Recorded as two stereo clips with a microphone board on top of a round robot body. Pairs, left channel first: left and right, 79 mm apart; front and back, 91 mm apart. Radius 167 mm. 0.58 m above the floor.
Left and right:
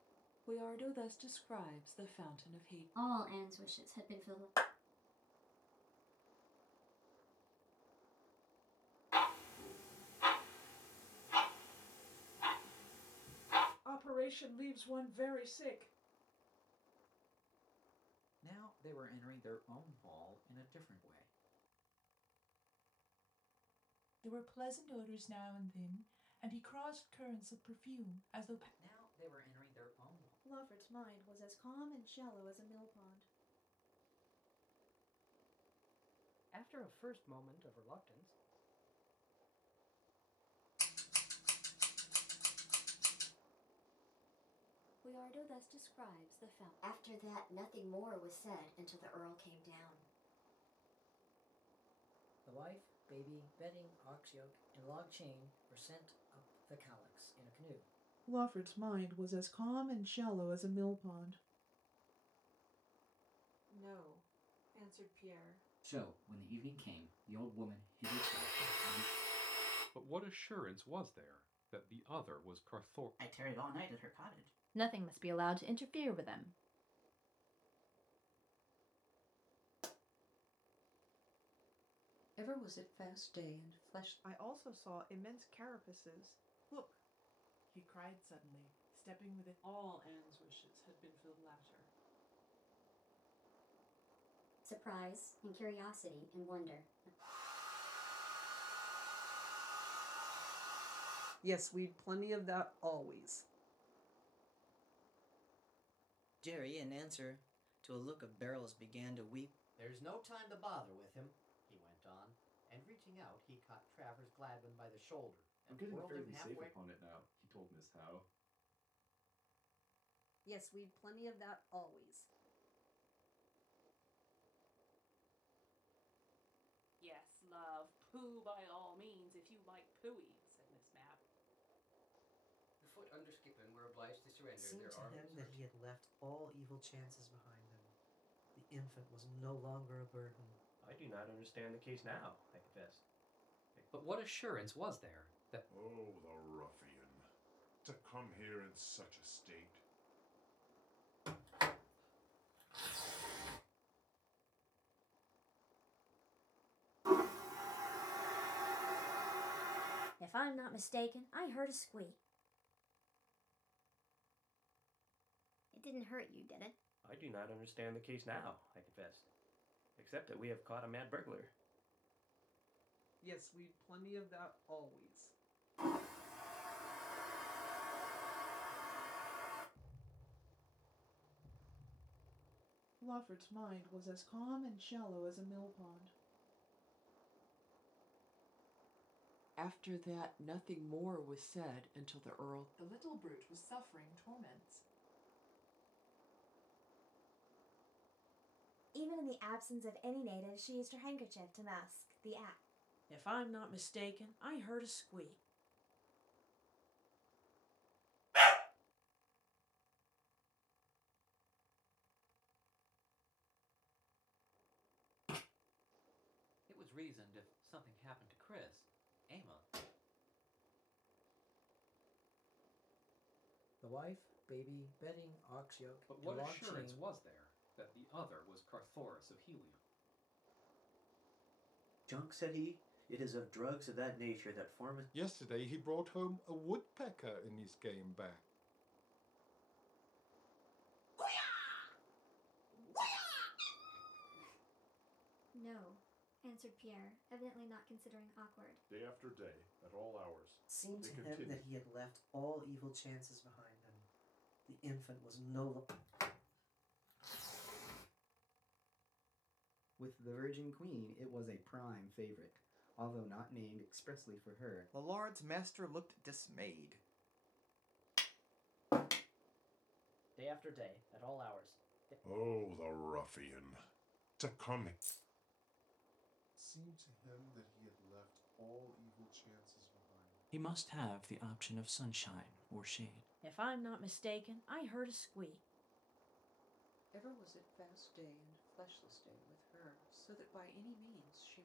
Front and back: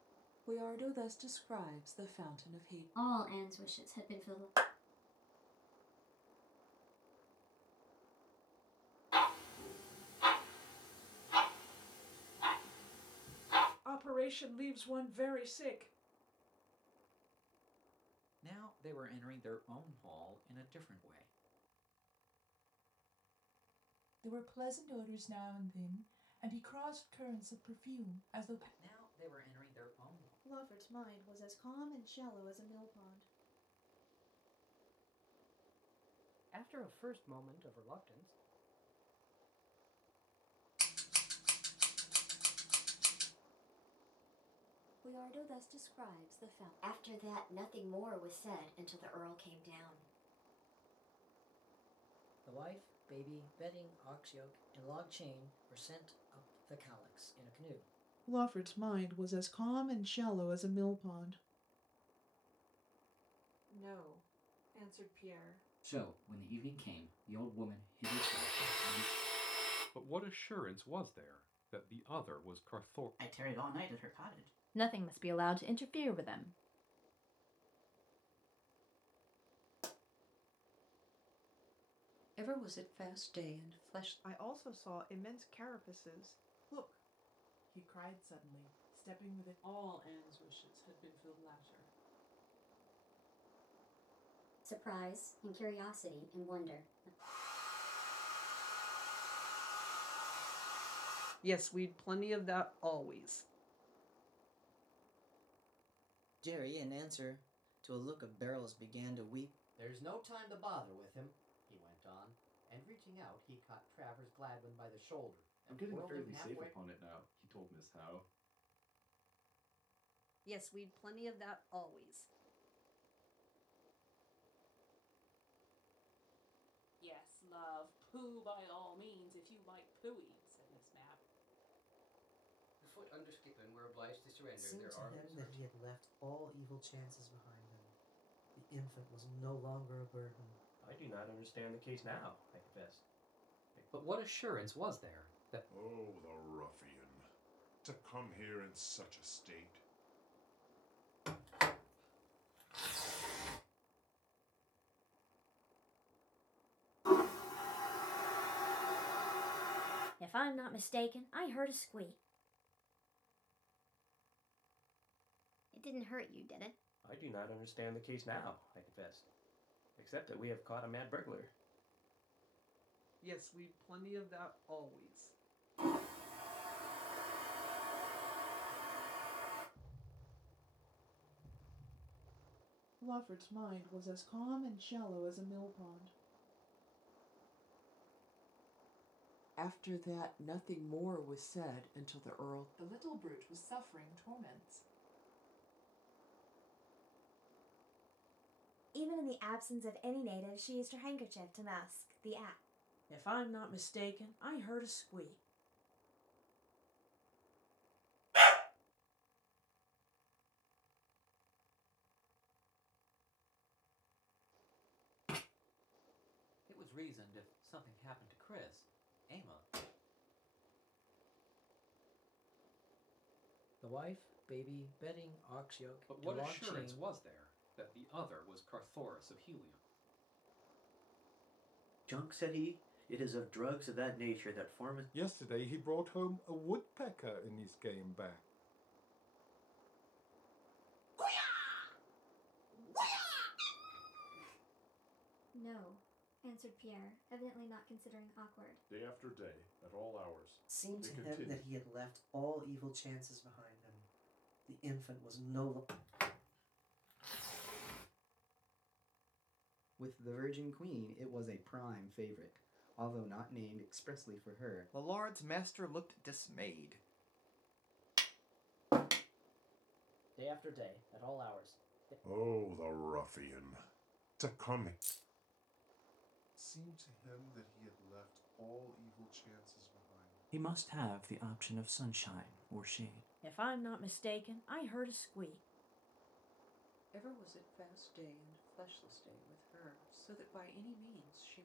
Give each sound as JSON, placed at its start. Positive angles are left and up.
{"t": 0.5, "sound": "a woman speaking", "azimuth_deg": 150, "distance_m": 0.9}
{"t": 3.0, "sound": "a woman speaking", "azimuth_deg": -50, "distance_m": 1.9}
{"t": 4.6, "sound": "a clap", "azimuth_deg": 130, "distance_m": 1.2}
{"t": 9.1, "sound": "ticking", "azimuth_deg": 35, "distance_m": 1.1}
{"t": 13.8, "sound": "a woman speaking", "azimuth_deg": 85, "distance_m": 1.2}
{"t": 18.4, "sound": "a man speaking", "azimuth_deg": 90, "distance_m": 1.0}
{"t": 24.2, "sound": "a woman speaking", "azimuth_deg": 165, "distance_m": 1.3}
{"t": 28.8, "sound": "a man speaking", "azimuth_deg": 55, "distance_m": 1.6}
{"t": 30.4, "sound": "a woman speaking", "azimuth_deg": 35, "distance_m": 1.1}
{"t": 36.5, "sound": "a man speaking", "azimuth_deg": 135, "distance_m": 0.8}
{"t": 40.8, "sound": "scissors", "azimuth_deg": 100, "distance_m": 1.7}
{"t": 45.0, "sound": "a woman speaking", "azimuth_deg": 145, "distance_m": 1.0}
{"t": 46.8, "sound": "a woman speaking", "azimuth_deg": 110, "distance_m": 1.6}
{"t": 52.5, "sound": "a man speaking", "azimuth_deg": -105, "distance_m": 1.2}
{"t": 58.3, "sound": "a woman speaking", "azimuth_deg": -90, "distance_m": 0.8}
{"t": 63.7, "sound": "a woman speaking", "azimuth_deg": -125, "distance_m": 1.4}
{"t": 65.8, "sound": "a man speaking", "azimuth_deg": -50, "distance_m": 1.9}
{"t": 68.0, "sound": "a blender", "azimuth_deg": 75, "distance_m": 1.5}
{"t": 70.0, "sound": "a man speaking", "azimuth_deg": -40, "distance_m": 0.6}
{"t": 73.2, "sound": "a man speaking", "azimuth_deg": -130, "distance_m": 1.7}
{"t": 74.8, "sound": "a woman speaking", "azimuth_deg": -45, "distance_m": 0.6}
{"t": 79.8, "sound": "a pop", "azimuth_deg": -25, "distance_m": 1.3}
{"t": 82.4, "sound": "a woman speaking", "azimuth_deg": 90, "distance_m": 1.2}
{"t": 84.2, "sound": "a woman speaking", "azimuth_deg": -60, "distance_m": 0.6}
{"t": 86.7, "sound": "a woman speaking", "azimuth_deg": 20, "distance_m": 0.8}
{"t": 89.6, "sound": "a woman speaking", "azimuth_deg": 25, "distance_m": 1.4}
{"t": 94.7, "sound": "a woman speaking", "azimuth_deg": 40, "distance_m": 1.8}
{"t": 97.2, "sound": "a hair dryer", "azimuth_deg": -55, "distance_m": 0.6}
{"t": 101.4, "sound": "a woman speaking", "azimuth_deg": -70, "distance_m": 0.6}
{"t": 106.4, "sound": "a man speaking", "azimuth_deg": -170, "distance_m": 0.7}
{"t": 109.8, "sound": "a man speaking", "azimuth_deg": 180, "distance_m": 1.1}
{"t": 115.7, "sound": "a man speaking", "azimuth_deg": -110, "distance_m": 1.7}
{"t": 120.5, "sound": "a woman speaking", "azimuth_deg": 80, "distance_m": 0.8}
{"t": 127.0, "sound": "a woman speaking", "azimuth_deg": -20, "distance_m": 1.0}
{"t": 132.8, "sound": "a man speaking", "azimuth_deg": 50, "distance_m": 1.6}
{"t": 134.6, "sound": "a man speaking", "azimuth_deg": 10, "distance_m": 1.2}
{"t": 140.8, "sound": "a man speaking", "azimuth_deg": -20, "distance_m": 1.5}
{"t": 143.9, "sound": "a man speaking", "azimuth_deg": -175, "distance_m": 1.0}
{"t": 145.7, "sound": "a man speaking", "azimuth_deg": -110, "distance_m": 1.1}
{"t": 151.3, "sound": "a sliding door", "azimuth_deg": -95, "distance_m": 1.1}
{"t": 157.1, "sound": "a toilet flushing", "azimuth_deg": -50, "distance_m": 0.5}
{"t": 160.2, "sound": "a woman speaking", "azimuth_deg": 60, "distance_m": 0.7}
{"t": 165.7, "sound": "a woman speaking", "azimuth_deg": 55, "distance_m": 0.6}
{"t": 167.0, "sound": "a man speaking", "azimuth_deg": -30, "distance_m": 0.9}
{"t": 173.2, "sound": "a woman speaking", "azimuth_deg": 125, "distance_m": 0.8}
{"t": 175.8, "sound": "a toilet flushing", "azimuth_deg": -175, "distance_m": 0.8}
{"t": 179.8, "sound": "an explosion", "azimuth_deg": 110, "distance_m": 0.8}
{"t": 183.0, "sound": "a woman speaking", "azimuth_deg": -165, "distance_m": 0.8}
{"t": 189.6, "sound": "a woman speaking", "azimuth_deg": -20, "distance_m": 0.6}
{"t": 192.8, "sound": "a woman speaking", "azimuth_deg": 130, "distance_m": 1.7}
{"t": 198.9, "sound": "a woman speaking", "azimuth_deg": -125, "distance_m": 0.8}
{"t": 203.1, "sound": "a woman speaking", "azimuth_deg": 0, "distance_m": 1.0}
{"t": 208.3, "sound": "a dog barking", "azimuth_deg": -170, "distance_m": 1.0}
{"t": 215.3, "sound": "writing", "azimuth_deg": 80, "distance_m": 0.6}
{"t": 216.7, "sound": "a man speaking", "azimuth_deg": -25, "distance_m": 1.2}
{"t": 219.7, "sound": "a pop", "azimuth_deg": -125, "distance_m": 1.2}
{"t": 223.8, "sound": "a man speaking", "azimuth_deg": 75, "distance_m": 0.7}
{"t": 226.1, "sound": "a man speaking", "azimuth_deg": 95, "distance_m": 1.1}
{"t": 232.1, "sound": "a man speaking", "azimuth_deg": -115, "distance_m": 1.1}
{"t": 235.1, "sound": "a man speaking", "azimuth_deg": 15, "distance_m": 0.6}
{"t": 241.2, "sound": "a shout", "azimuth_deg": 130, "distance_m": 1.8}
{"t": 243.6, "sound": "a cat meowing", "azimuth_deg": 90, "distance_m": 1.0}
{"t": 245.5, "sound": "a woman speaking", "azimuth_deg": 0, "distance_m": 1.0}
{"t": 248.9, "sound": "a man speaking", "azimuth_deg": -45, "distance_m": 1.3}
{"t": 250.7, "sound": "a man speaking", "azimuth_deg": 130, "distance_m": 1.4}
{"t": 255.9, "sound": "a sliding door", "azimuth_deg": 70, "distance_m": 0.9}
{"t": 260.0, "sound": "a man speaking", "azimuth_deg": 105, "distance_m": 1.1}
{"t": 264.9, "sound": "a man speaking", "azimuth_deg": -55, "distance_m": 0.6}
{"t": 268.2, "sound": "tapping", "azimuth_deg": 130, "distance_m": 0.6}
{"t": 270.4, "sound": "a man speaking", "azimuth_deg": -165, "distance_m": 1.2}
{"t": 272.2, "sound": "a man speaking", "azimuth_deg": 175, "distance_m": 0.6}
{"t": 275.0, "sound": "keys jangling", "azimuth_deg": 90, "distance_m": 0.6}
{"t": 276.6, "sound": "a man speaking", "azimuth_deg": -80, "distance_m": 1.2}
{"t": 280.5, "sound": "a man speaking", "azimuth_deg": 180, "distance_m": 0.6}
{"t": 283.4, "sound": "a woman speaking", "azimuth_deg": -40, "distance_m": 0.6}
{"t": 287.1, "sound": "a woman speaking", "azimuth_deg": 55, "distance_m": 1.2}